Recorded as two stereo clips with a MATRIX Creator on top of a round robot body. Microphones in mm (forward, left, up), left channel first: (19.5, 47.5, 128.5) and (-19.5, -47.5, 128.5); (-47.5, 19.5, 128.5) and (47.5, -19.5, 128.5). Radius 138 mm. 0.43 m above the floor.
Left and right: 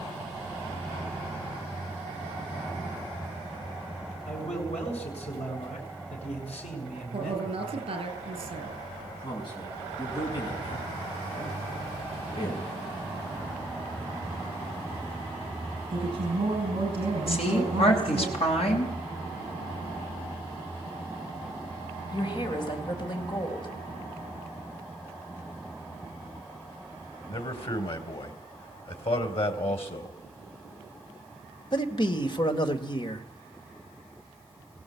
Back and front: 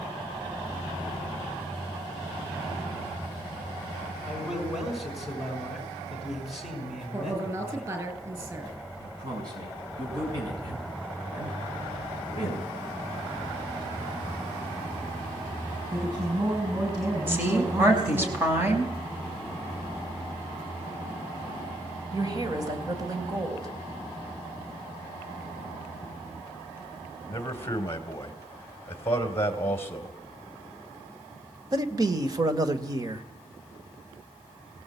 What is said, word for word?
Wells at Savannah at the scene. Pour over melted butter and serve. Promise me, you'll bring anything. Really? They became more and more daring. See, Marthy's crying. Your hair is like rippling gold. Never fear, my boy. I thought of that also. Let it be for another year.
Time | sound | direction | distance
4.3 | a man speaking | 65° left | 6 m
7.1 | a woman speaking | 80° right | 5.5 m
9.0 | a man speaking | 25° left | 5.5 m
15.9 | a woman speaking | 75° right | 5 m
17.3 | a woman speaking | 45° left | 5.5 m
22.1 | a woman speaking | 30° left | 4.5 m
27.3 | a man speaking | 95° left | 3.5 m
31.7 | a man speaking | 30° left | 2 m